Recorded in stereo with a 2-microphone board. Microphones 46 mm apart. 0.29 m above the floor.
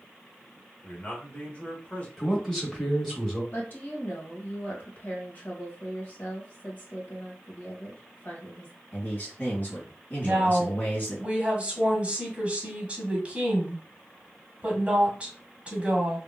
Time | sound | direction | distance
0.8 | a man speaking | 30° left (ahead or behind) | 1.6 m
2.2 | a man speaking | 5° left (ahead or behind) | 1.8 m
3.5 | a woman speaking | 40° left (ahead or behind) | 1.6 m
8.9 | a man speaking | 40° left (ahead or behind) | 1.9 m
10.2 | a woman speaking | 25° right (ahead or behind) | 1.2 m